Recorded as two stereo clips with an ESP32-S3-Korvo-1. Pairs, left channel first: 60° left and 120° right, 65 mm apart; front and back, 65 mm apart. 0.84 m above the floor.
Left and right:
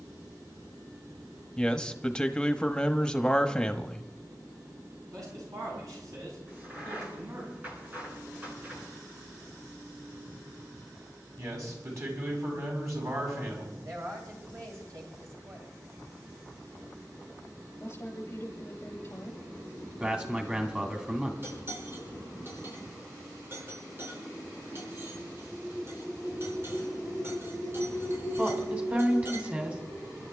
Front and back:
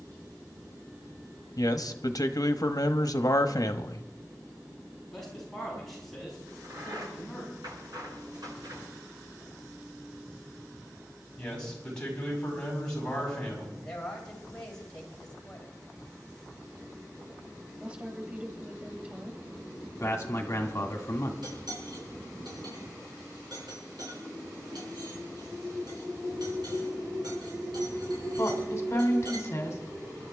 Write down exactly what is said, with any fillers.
Yes, particularly for members of our family. Lester's Farley, she says. Guilty of murder. Yes, particularly for members of our family. There are different ways of taking disappointment. Must I repeat it for the third time? You asked my grandfather for money. But, as Barrington says,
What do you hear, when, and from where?
1.6 s a man speaking: 15° right, 1.1 m
5.1 s a man speaking: 85° right, 5.5 m
6.5 s a crack: straight behind, 9.5 m
11.4 s a man speaking: 75° right, 6.5 m
13.8 s a man speaking: 80° right, 3.5 m
17.8 s a woman speaking: 110° left, 5.5 m
20.0 s a man speaking: 45° right, 2.5 m
21.4 s cutlery clinking: 170° right, 6.5 m
28.4 s a woman speaking: 50° right, 3 m